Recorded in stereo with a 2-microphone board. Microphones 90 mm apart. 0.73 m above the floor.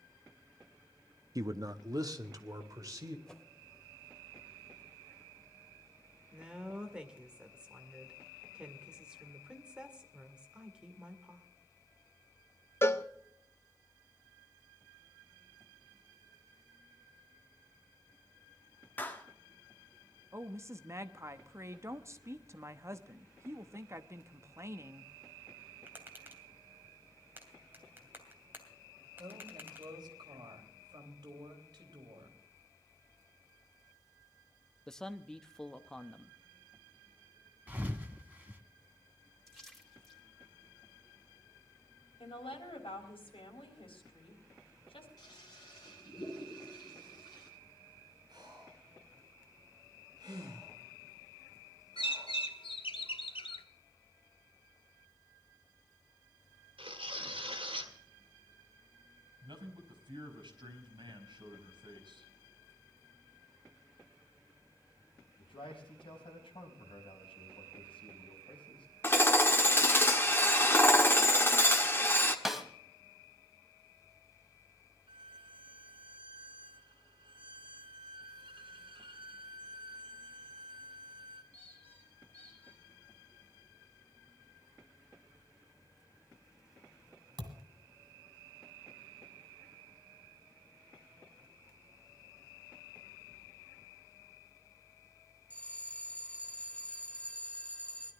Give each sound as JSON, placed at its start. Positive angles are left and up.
{"t": 1.4, "sound": "a man speaking", "side_deg": -40, "distance_m": 0.5}
{"t": 3.3, "sound": "a whoosh", "side_deg": 5, "distance_m": 1.2}
{"t": 6.3, "sound": "a woman speaking", "side_deg": -10, "distance_m": 1.9}
{"t": 12.8, "sound": "a cowbell", "side_deg": 30, "distance_m": 0.8}
{"t": 19.0, "sound": "a clap", "side_deg": 20, "distance_m": 1.5}
{"t": 20.3, "sound": "a woman speaking", "side_deg": -30, "distance_m": 0.9}
{"t": 25.9, "sound": "tapping", "side_deg": -25, "distance_m": 2.5}
{"t": 29.2, "sound": "a woman speaking", "side_deg": -50, "distance_m": 3.5}
{"t": 34.9, "sound": "a man speaking", "side_deg": 5, "distance_m": 0.7}
{"t": 37.7, "sound": "a thud", "side_deg": -15, "distance_m": 1.7}
{"t": 39.5, "sound": "a splash", "side_deg": 0, "distance_m": 2.0}
{"t": 42.2, "sound": "a woman speaking", "side_deg": 80, "distance_m": 4.0}
{"t": 45.2, "sound": "a toilet flushing", "side_deg": 45, "distance_m": 8.0}
{"t": 48.3, "sound": "breathing", "side_deg": -50, "distance_m": 8.5}
{"t": 52.0, "sound": "a bird", "side_deg": 75, "distance_m": 1.0}
{"t": 56.8, "sound": "tearing paper", "side_deg": -80, "distance_m": 1.9}
{"t": 59.4, "sound": "a man speaking", "side_deg": -55, "distance_m": 5.0}
{"t": 65.4, "sound": "a man speaking", "side_deg": 65, "distance_m": 4.5}
{"t": 69.0, "sound": "hammering", "side_deg": 25, "distance_m": 1.3}
{"t": 72.5, "sound": "a snare drum", "side_deg": -5, "distance_m": 1.6}
{"t": 75.1, "sound": "a violin", "side_deg": -65, "distance_m": 1.8}
{"t": 81.5, "sound": "a squeak", "side_deg": 15, "distance_m": 7.5}
{"t": 87.4, "sound": "a thud", "side_deg": -50, "distance_m": 2.0}
{"t": 93.3, "sound": "a sliding door", "side_deg": 20, "distance_m": 4.5}
{"t": 95.5, "sound": "a bell", "side_deg": 15, "distance_m": 1.8}